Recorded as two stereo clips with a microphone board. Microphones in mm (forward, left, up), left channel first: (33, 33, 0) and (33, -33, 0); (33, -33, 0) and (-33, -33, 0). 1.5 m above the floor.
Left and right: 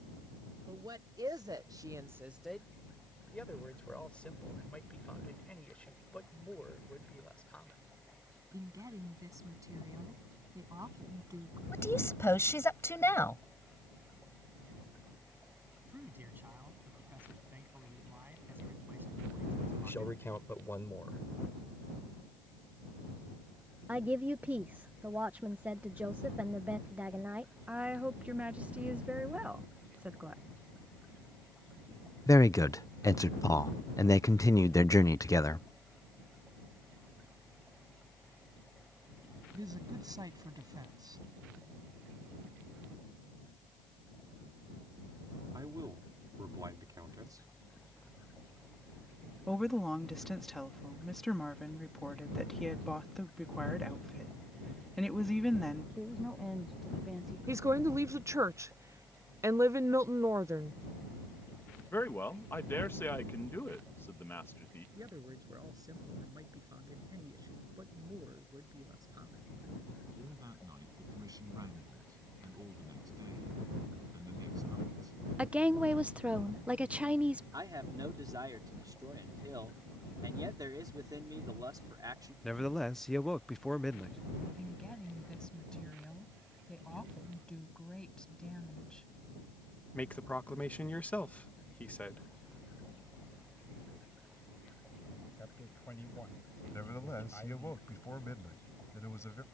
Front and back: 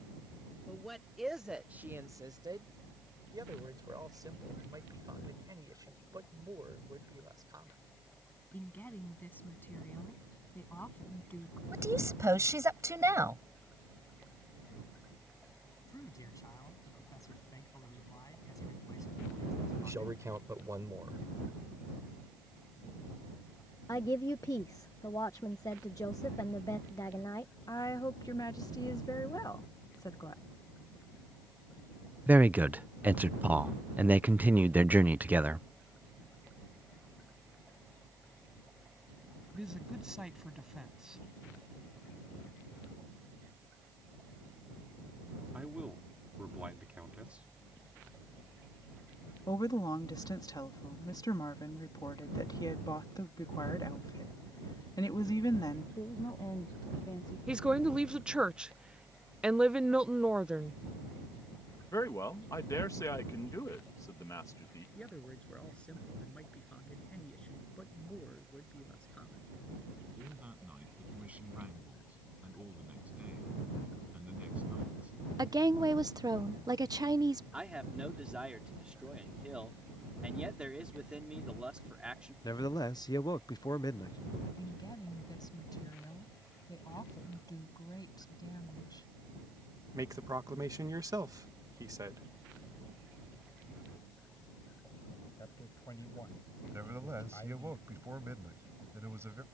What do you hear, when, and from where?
0.7 s a woman speaking: 85° right; by 2.7 s 165° left
3.3 s a man speaking: 160° left
8.5 s a woman speaking: 60° right
11.7 s a woman speaking: 140° left
15.9 s a man speaking: 30° right
19.8 s a man speaking: 140° left
23.9 s a woman speaking: 30° right
27.7 s a woman speaking: 20° right
32.3 s a man speaking: 120° left
39.5 s a man speaking: 95° right
45.5 s a man speaking: 105° right
49.5 s a woman speaking: 5° left
55.9 s a woman speaking: 5° right
57.5 s a woman speaking: 105° right
61.9 s a man speaking: 35° left
65.0 s a man speaking: 75° right
70.2 s a man speaking: 110° right
75.4 s a woman speaking: 160° right
77.5 s a man speaking: 105° right
82.4 s a man speaking: 5° left
84.5 s a woman speaking: 10° left
89.9 s a man speaking: 155° left
95.4 s a man speaking: 35° left
96.7 s a man speaking: 135° left